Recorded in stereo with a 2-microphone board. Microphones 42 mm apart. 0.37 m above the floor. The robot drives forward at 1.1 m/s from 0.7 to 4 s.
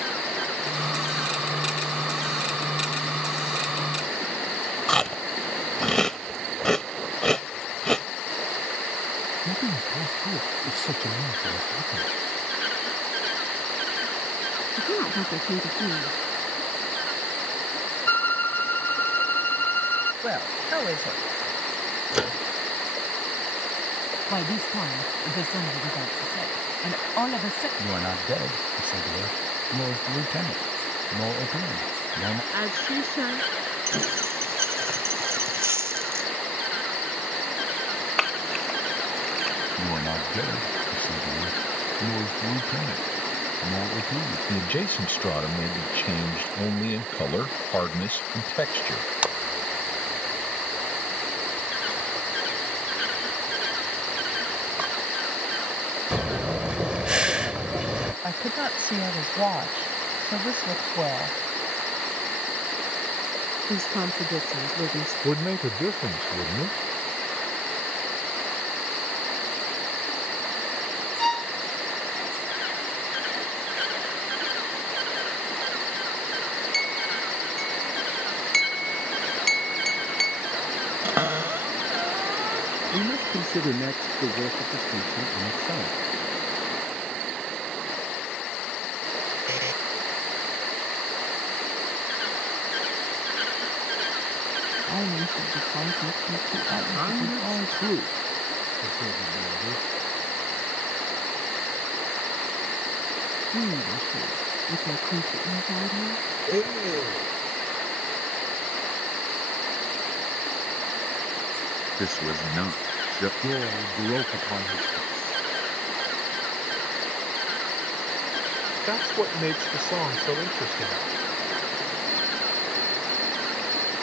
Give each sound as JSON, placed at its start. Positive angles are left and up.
{"t": 4.9, "sound": "chewing", "side_deg": 15}
{"t": 9.4, "sound": "a man speaking", "side_deg": 0}
{"t": 14.8, "sound": "a woman speaking", "side_deg": 65}
{"t": 18.1, "sound": "a violin", "side_deg": 45}
{"t": 20.2, "sound": "a woman speaking", "side_deg": -35}
{"t": 22.1, "sound": "a microwave", "side_deg": -15}
{"t": 24.3, "sound": "a woman speaking", "side_deg": 55}
{"t": 27.8, "sound": "a man speaking", "side_deg": -30}
{"t": 32.5, "sound": "a woman speaking", "side_deg": -75}
{"t": 33.9, "sound": "a dropped coin", "side_deg": -70}
{"t": 38.2, "sound": "a camera shutter", "side_deg": 5}
{"t": 39.8, "sound": "a man speaking", "side_deg": 40}
{"t": 44.5, "sound": "a man speaking", "side_deg": 45}
{"t": 49.2, "sound": "a splash", "side_deg": -35}
{"t": 56.1, "sound": "breathing", "side_deg": -20}
{"t": 58.2, "sound": "a woman speaking", "side_deg": -35}
{"t": 63.7, "sound": "a woman speaking", "side_deg": -80}
{"t": 65.2, "sound": "a man speaking", "side_deg": -15}
{"t": 71.2, "sound": "a violin", "side_deg": 10}
{"t": 76.7, "sound": "a clink", "side_deg": 5}
{"t": 81.0, "sound": "a cupboard door", "side_deg": -65}
{"t": 82.9, "sound": "a man speaking", "side_deg": -70}
{"t": 89.5, "sound": "a buzzer", "side_deg": -80}
{"t": 94.9, "sound": "a woman speaking", "side_deg": -60}
{"t": 96.9, "sound": "a man speaking", "side_deg": -75}
{"t": 103.5, "sound": "a woman speaking", "side_deg": 45}
{"t": 106.5, "sound": "a blender", "side_deg": -70}
{"t": 112.0, "sound": "a man speaking", "side_deg": -10}
{"t": 113.4, "sound": "a man speaking", "side_deg": -60}
{"t": 118.9, "sound": "a man speaking", "side_deg": -25}
{"t": 122.1, "sound": "an alarm clock", "side_deg": -85}